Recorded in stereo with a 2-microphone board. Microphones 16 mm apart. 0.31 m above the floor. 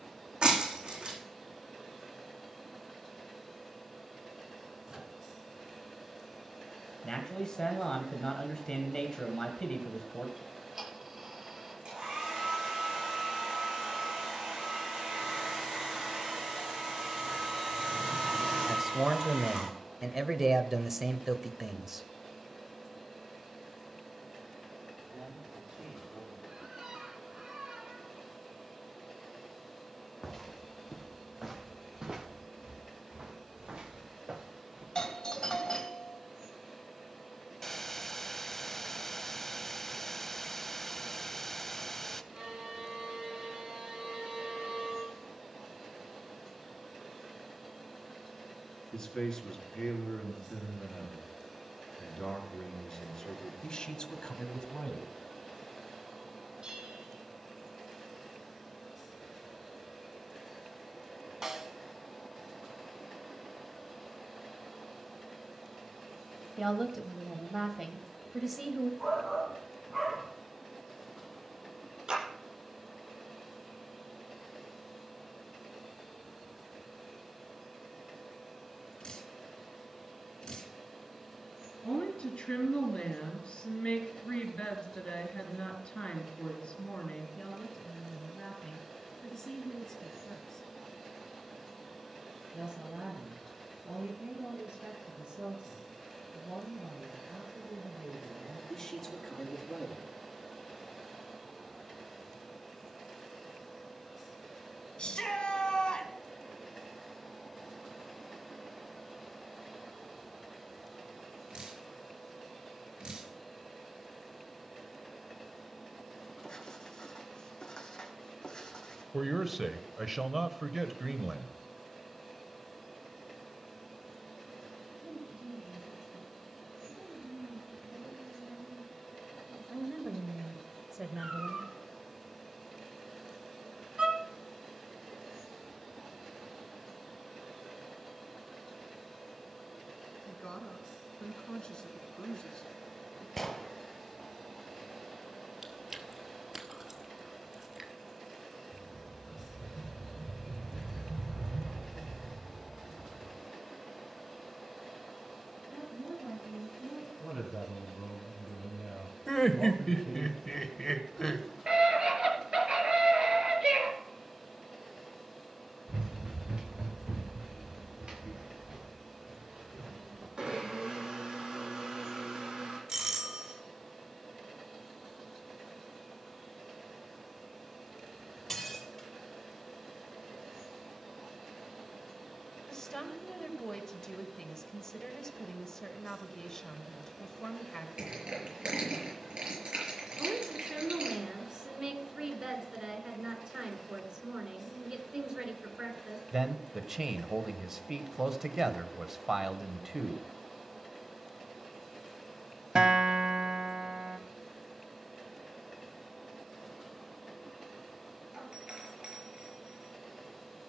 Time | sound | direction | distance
0.4 | breaking glass | 60° right (ahead or behind) | 3 m
4.9 | a microwave | 40° right (ahead or behind) | 3.5 m
7.0 | a man speaking | 45° left (ahead or behind) | 1.4 m
10.4 | ticking | 20° right (ahead or behind) | 3.5 m
11.8 | a hair dryer | 75° right (ahead or behind) | 8 m
18.7 | a man speaking | 20° right (ahead or behind) | 0.9 m
25.1 | a man speaking | 70° right (ahead or behind) | 8.5 m
26.5 | a squeak | 50° right (ahead or behind) | 2.5 m
30.2 | footsteps | 15° left (ahead or behind) | 3 m
35.0 | a doorbell | 40° left (ahead or behind) | 1.7 m
37.6 | a hiss | 15° left (ahead or behind) | 0.6 m
42.3 | a violin | 85° right | 6.5 m
48.9 | a man speaking | 40° left (ahead or behind) | 4 m
53.6 | a man speaking | 45° left (ahead or behind) | 2.0 m
56.6 | a bell | 65° right (ahead or behind) | 5.5 m
61.4 | a snare drum | 20° right (ahead or behind) | 1.0 m
66.6 | a woman speaking | 5° right (ahead or behind) | 1.1 m
69.0 | a shout | centre (ahead or behind) | 2.5 m
72.1 | a clap | 55° right (ahead or behind) | 7.5 m
79.0 | dripping | 60° left (ahead or behind) | 4 m
81.8 | a woman speaking | 75° left (ahead or behind) | 4 m
87.3 | a woman speaking | 30° left (ahead or behind) | 5 m
92.5 | a woman speaking | 80° right | 7 m
98.7 | a man speaking | 20° left (ahead or behind) | 5 m
105.0 | a shout | 65° left (ahead or behind) | 3.5 m
111.5 | dripping | 65° right (ahead or behind) | 5 m
116.4 | writing | 50° left (ahead or behind) | 3 m
119.1 | a man speaking | 15° right (ahead or behind) | 0.9 m
125.0 | a woman speaking | 65° right (ahead or behind) | 5 m
129.7 | a woman speaking | 25° right (ahead or behind) | 0.9 m
131.2 | a cat meowing | 80° right | 7.5 m
134.0 | a violin | 65° right (ahead or behind) | 1.4 m
140.3 | a woman speaking | 55° left (ahead or behind) | 3 m
143.4 | an explosion | 10° left (ahead or behind) | 1.4 m
145.6 | chewing | 30° right (ahead or behind) | 1.5 m
148.7 | a rattle | 70° right (ahead or behind) | 7.5 m
155.7 | a woman speaking | 55° right (ahead or behind) | 6.5 m
157.2 | a man speaking | 10° right (ahead or behind) | 3 m
159.3 | laughter | 25° left (ahead or behind) | 1.1 m
161.7 | a scream | 55° right (ahead or behind) | 4.5 m
165.9 | running footsteps | 45° right (ahead or behind) | 2 m
170.4 | a blender | 70° right (ahead or behind) | 4 m
172.9 | a doorbell | 35° right (ahead or behind) | 3 m
178.5 | dishes clattering | 15° left (ahead or behind) | 5 m
182.7 | a woman speaking | 30° left (ahead or behind) | 1.4 m
188.0 | crushing | 75° right (ahead or behind) | 6.5 m
190.2 | a woman speaking | 45° right (ahead or behind) | 3 m
196.3 | a man speaking | 25° right (ahead or behind) | 1.0 m
202.8 | a guitar | 55° right (ahead or behind) | 1.0 m
208.3 | a doorbell | 50° right (ahead or behind) | 6 m